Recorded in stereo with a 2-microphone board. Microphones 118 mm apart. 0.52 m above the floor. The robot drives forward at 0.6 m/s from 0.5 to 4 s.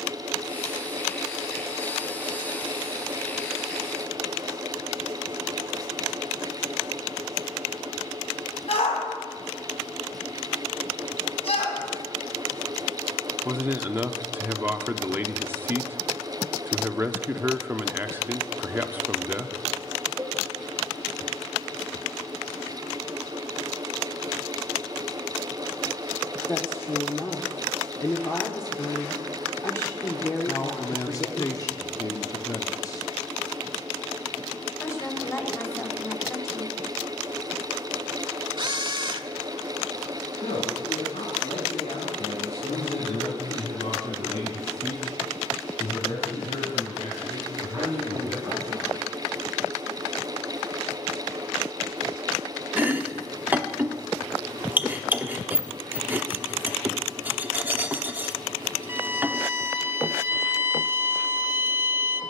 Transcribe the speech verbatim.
Wasn't it enough to have offered the lady his seat, to have rescued her from an accident, perhaps from death? That's true enough. And if I was blind, I should be very How emancipation came to Venice. I should recollect myself in that judgment. No, we're not letting out.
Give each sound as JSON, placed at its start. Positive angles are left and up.
{"t": 8.7, "sound": "a shout", "side_deg": 55, "distance_m": 4.5}
{"t": 13.4, "sound": "a man speaking", "side_deg": -20, "distance_m": 0.8}
{"t": 20.2, "sound": "a cowbell", "side_deg": 5, "distance_m": 1.4}
{"t": 26.5, "sound": "a woman speaking", "side_deg": 25, "distance_m": 1.4}
{"t": 30.5, "sound": "a man speaking", "side_deg": 30, "distance_m": 1.2}
{"t": 34.8, "sound": "a woman speaking", "side_deg": 25, "distance_m": 3.0}
{"t": 38.6, "sound": "a camera shutter", "side_deg": -40, "distance_m": 0.6}
{"t": 40.4, "sound": "a man speaking", "side_deg": 55, "distance_m": 5.0}
{"t": 42.7, "sound": "a man speaking", "side_deg": 60, "distance_m": 3.5}
{"t": 47.7, "sound": "a man speaking", "side_deg": -25, "distance_m": 9.0}
{"t": 52.8, "sound": "chopping", "side_deg": -15, "distance_m": 0.8}
{"t": 58.9, "sound": "a violin", "side_deg": -20, "distance_m": 1.0}